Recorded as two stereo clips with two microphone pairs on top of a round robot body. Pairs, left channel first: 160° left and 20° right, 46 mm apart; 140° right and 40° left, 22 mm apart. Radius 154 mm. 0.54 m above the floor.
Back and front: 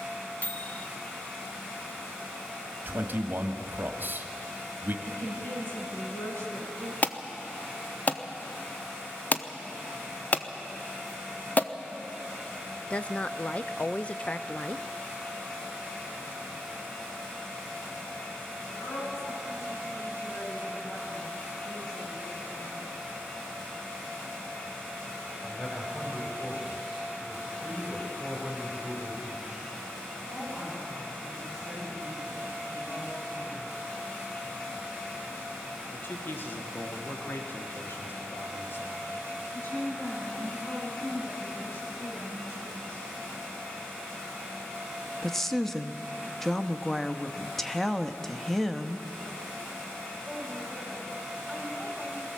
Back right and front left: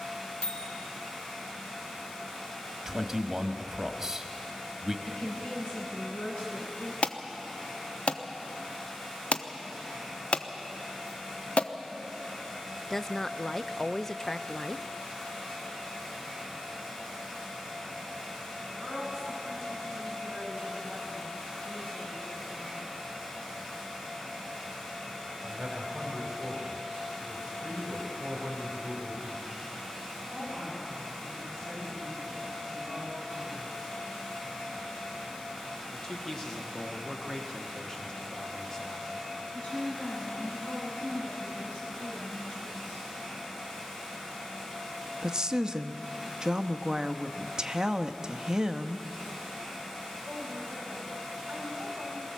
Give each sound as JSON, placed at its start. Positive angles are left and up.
{"t": 0.4, "sound": "a microwave", "azimuth_deg": -155, "distance_m": 1.3}
{"t": 2.9, "sound": "a man speaking", "azimuth_deg": -25, "distance_m": 1.5}
{"t": 5.0, "sound": "a woman speaking", "azimuth_deg": -165, "distance_m": 7.5}
{"t": 7.0, "sound": "an alarm", "azimuth_deg": -155, "distance_m": 1.0}
{"t": 12.9, "sound": "a woman speaking", "azimuth_deg": 155, "distance_m": 0.7}
{"t": 18.7, "sound": "a woman speaking", "azimuth_deg": 140, "distance_m": 8.0}
{"t": 25.4, "sound": "a man speaking", "azimuth_deg": 95, "distance_m": 3.5}
{"t": 30.3, "sound": "a woman speaking", "azimuth_deg": 110, "distance_m": 6.0}
{"t": 35.9, "sound": "a man speaking", "azimuth_deg": 155, "distance_m": 1.7}
{"t": 39.5, "sound": "a woman speaking", "azimuth_deg": -170, "distance_m": 9.0}
{"t": 45.2, "sound": "a woman speaking", "azimuth_deg": 80, "distance_m": 1.0}
{"t": 50.2, "sound": "a woman speaking", "azimuth_deg": 85, "distance_m": 4.0}